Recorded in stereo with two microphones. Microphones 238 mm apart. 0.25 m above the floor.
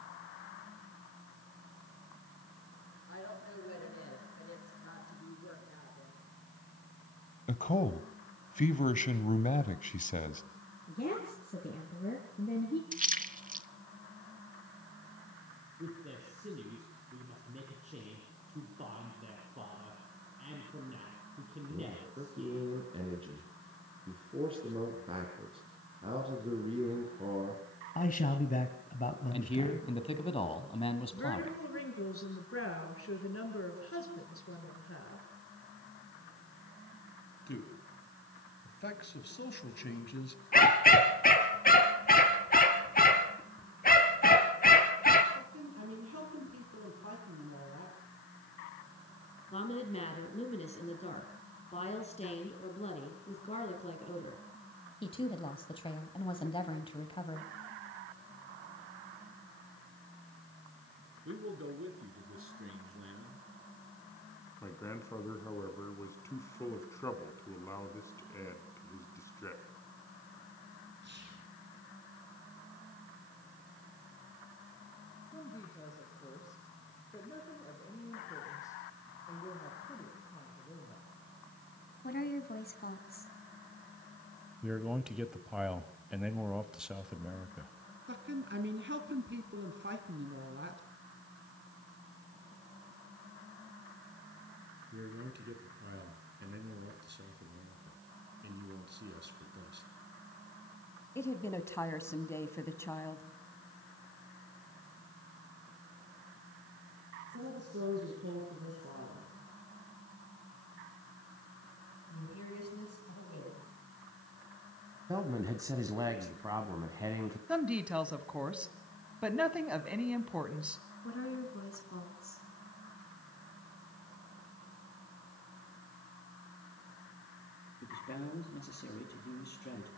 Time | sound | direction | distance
3.1 | a woman speaking | 70° left (ahead or behind) | 6 m
7.5 | a man speaking | 30° left (ahead or behind) | 1.1 m
10.9 | a woman speaking | 35° left (ahead or behind) | 4 m
12.9 | a splash | 35° right (ahead or behind) | 0.6 m
15.8 | a man speaking | 30° right (ahead or behind) | 3.5 m
21.7 | a man speaking | 20° right (ahead or behind) | 3.5 m
27.9 | a man speaking | 35° left (ahead or behind) | 1.5 m
29.3 | a man speaking | 25° left (ahead or behind) | 1.9 m
31.1 | a woman speaking | 70° left (ahead or behind) | 5 m
37.5 | a man speaking | 45° left (ahead or behind) | 2 m
40.5 | a dog barking | 40° left (ahead or behind) | 2 m
45.4 | a woman speaking | 75° right (ahead or behind) | 8 m
49.5 | a woman speaking | 25° left (ahead or behind) | 3.5 m
55.0 | a woman speaking | 20° left (ahead or behind) | 1.5 m
61.2 | a man speaking | 65° right (ahead or behind) | 3 m
64.6 | a man speaking | 10° left (ahead or behind) | 2.5 m
71.0 | whispering | 50° right (ahead or behind) | 2 m
75.3 | a woman speaking | 15° left (ahead or behind) | 3.5 m
82.0 | a woman speaking | 40° left (ahead or behind) | 1.9 m
84.6 | a man speaking | 5° right (ahead or behind) | 1.0 m
88.1 | a woman speaking | 50° right (ahead or behind) | 2.5 m
94.9 | a man speaking | 50° right (ahead or behind) | 2.5 m
101.2 | a woman speaking | 10° left (ahead or behind) | 1.8 m
107.3 | a woman speaking | 85° right | 9.5 m
112.1 | a woman speaking | 75° left (ahead or behind) | 8 m
115.1 | a man speaking | 15° right (ahead or behind) | 1.8 m
117.5 | a woman speaking | 5° right (ahead or behind) | 1.6 m
121.0 | a woman speaking | 65° left (ahead or behind) | 3 m
127.8 | a man speaking | 45° left (ahead or behind) | 5 m